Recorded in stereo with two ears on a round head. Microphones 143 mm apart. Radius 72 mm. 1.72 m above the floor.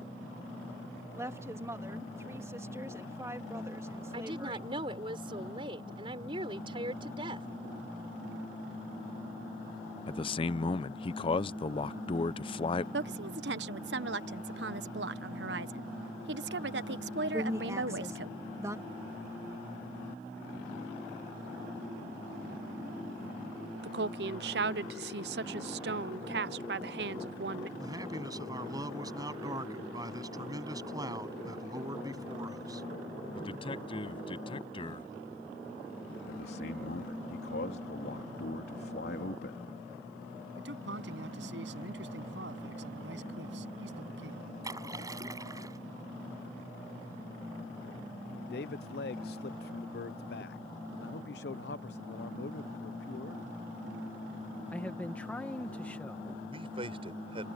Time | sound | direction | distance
1.1 | a woman speaking | 20° right (ahead or behind) | ?
4.1 | a woman speaking | 30° right (ahead or behind) | ?
10.1 | a man speaking | 35° left (ahead or behind) | ?
12.9 | a woman speaking | 80° right | ?
17.3 | a woman speaking | 20° right (ahead or behind) | ?
23.8 | a woman speaking | 70° right (ahead or behind) | ?
27.8 | a man speaking | 25° right (ahead or behind) | ?
33.4 | a man speaking | 35° left (ahead or behind) | ?
36.3 | a man speaking | 70° left (ahead or behind) | ?
40.6 | a man speaking | 85° right | ?
44.6 | a splash | 20° right (ahead or behind) | ?
48.5 | a man speaking | 65° left (ahead or behind) | ?
51.0 | a man speaking | 80° left | ?
54.7 | a man speaking | 10° left (ahead or behind) | ?
56.4 | a man speaking | 35° right (ahead or behind) | ?